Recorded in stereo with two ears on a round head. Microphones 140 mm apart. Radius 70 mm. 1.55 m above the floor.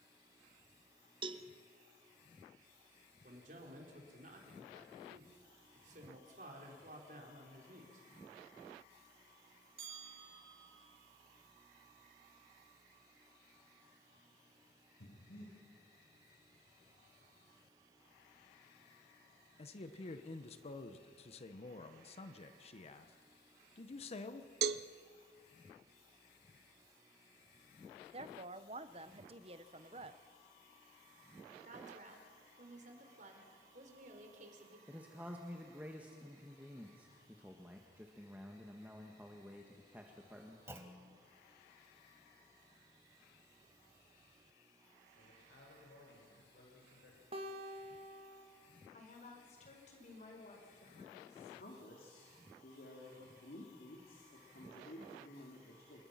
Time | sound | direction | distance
1.2 | a cowbell | 30° right (ahead or behind) | 1.0 m
3.2 | a man speaking | 55° right (ahead or behind) | 4.5 m
9.8 | a bell | 55° right (ahead or behind) | 8.5 m
15.0 | breathing | 85° left | 9.5 m
19.6 | a man speaking | 40° left (ahead or behind) | 1.3 m
24.6 | a cowbell | 65° right (ahead or behind) | 0.7 m
28.1 | a woman speaking | 35° right (ahead or behind) | 1.0 m
31.6 | a woman speaking | 55° right (ahead or behind) | 4.5 m
34.9 | a man speaking | 10° right (ahead or behind) | 1.5 m
40.7 | a clunk | 15° right (ahead or behind) | 2.0 m
45.1 | a man speaking | 80° left | 5.5 m
47.3 | a guitar | 35° right (ahead or behind) | 2 m
48.9 | a woman speaking | 45° left (ahead or behind) | 5 m
51.3 | a woman speaking | 60° left (ahead or behind) | 3 m